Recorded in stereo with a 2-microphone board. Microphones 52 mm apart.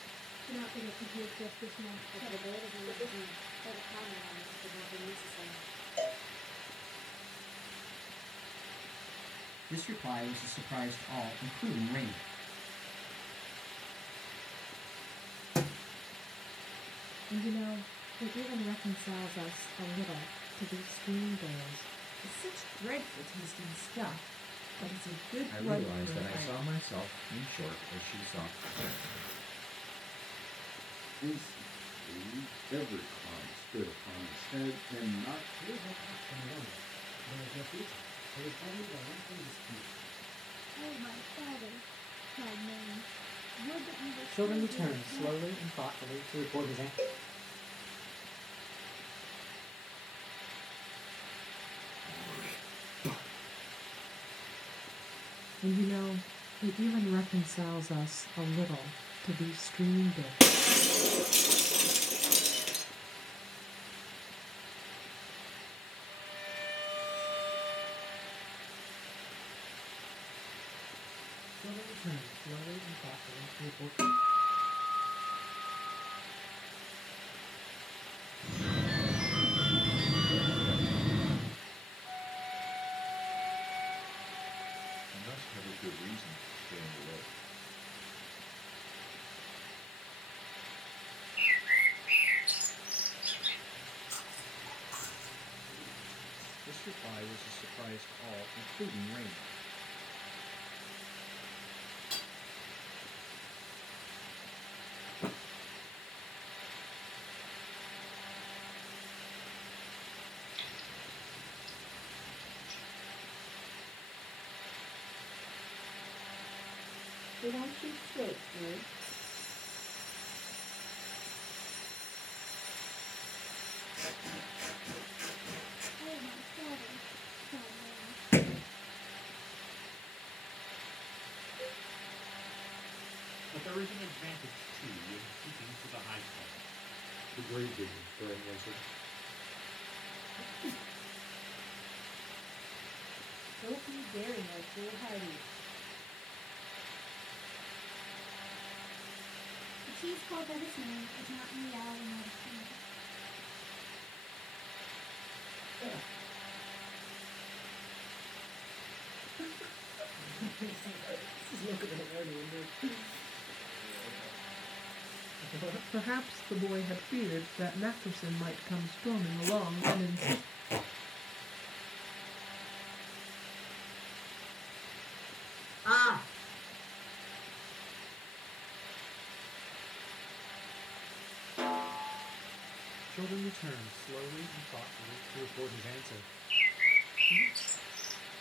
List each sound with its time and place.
0.5 s a woman speaking: 20° left (ahead or behind), 1.8 m; by 3.1 s 20° right (ahead or behind), 3 m
2.1 s a woman speaking: 40° left (ahead or behind), 3 m
6.0 s a cowbell: 25° left (ahead or behind), 1.9 m
9.7 s a man speaking: 40° right (ahead or behind), 2.0 m
15.6 s a thud: 5° left (ahead or behind), 1.6 m
17.3 s a woman speaking: 25° left (ahead or behind), 1.5 m
22.2 s a woman speaking: 10° right (ahead or behind), 1.4 m
25.5 s a man speaking: 35° left (ahead or behind), 2 m
28.6 s tearing paper: 25° right (ahead or behind), 0.8 m
31.2 s a man speaking: 20° right (ahead or behind), 1.8 m
35.6 s a man speaking: 20° right (ahead or behind), 2 m
40.8 s a woman speaking: 20° right (ahead or behind), 1.1 m
44.3 s a man speaking: 5° left (ahead or behind), 3 m
47.0 s a cowbell: 40° right (ahead or behind), 0.8 m
52.0 s throat clearing: 15° right (ahead or behind), 2.5 m
55.6 s a woman speaking: 10° left (ahead or behind), 1.1 m
60.4 s breaking glass: 5° right (ahead or behind), 1.2 m
66.1 s a violin: 50° left (ahead or behind), 1.3 m
71.6 s a man speaking: 30° left (ahead or behind), 2 m
74.0 s a guitar: 15° right (ahead or behind), 2 m
78.4 s a phone ringing: 15° right (ahead or behind), 0.7 m
82.0 s a flute: 30° right (ahead or behind), 1.4 m
85.1 s a man speaking: 10° left (ahead or behind), 1.4 m
91.4 s a bird: 30° right (ahead or behind), 0.6 m
93.8 s chewing: 60° left (ahead or behind), 2.5 m
96.7 s a man speaking: 10° left (ahead or behind), 1.4 m
102.1 s hammering: 10° right (ahead or behind), 3.5 m
105.1 s a thud: 50° left (ahead or behind), 0.9 m
110.5 s keys jangling: centre (ahead or behind), 3 m
117.4 s a woman speaking: 15° right (ahead or behind), 3 m
119.0 s a bell: 10° left (ahead or behind), 3 m
123.9 s scissors: 10° right (ahead or behind), 2 m
126.0 s a woman speaking: 45° left (ahead or behind), 2 m
128.3 s a thud: 50° left (ahead or behind), 0.6 m
131.6 s a cowbell: 30° left (ahead or behind), 1.5 m
133.5 s a man speaking: 15° right (ahead or behind), 2 m
137.4 s a man speaking: 55° left (ahead or behind), 2.5 m
140.4 s a sneeze: 30° left (ahead or behind), 1.3 m
143.6 s a woman speaking: 20° right (ahead or behind), 2 m
149.9 s a woman speaking: 15° right (ahead or behind), 2.5 m
155.8 s a gasp: 20° right (ahead or behind), 3.5 m
159.4 s laughter: 20° right (ahead or behind), 1.3 m
165.9 s a woman speaking: 5° right (ahead or behind), 1.3 m
169.4 s tape being pulled: 50° left (ahead or behind), 1.1 m
175.8 s a scream: 20° left (ahead or behind), 1.1 m
181.6 s a snare drum: 20° right (ahead or behind), 1.4 m
183.1 s a man speaking: 15° left (ahead or behind), 1.3 m
186.5 s a bird: 20° left (ahead or behind), 0.9 m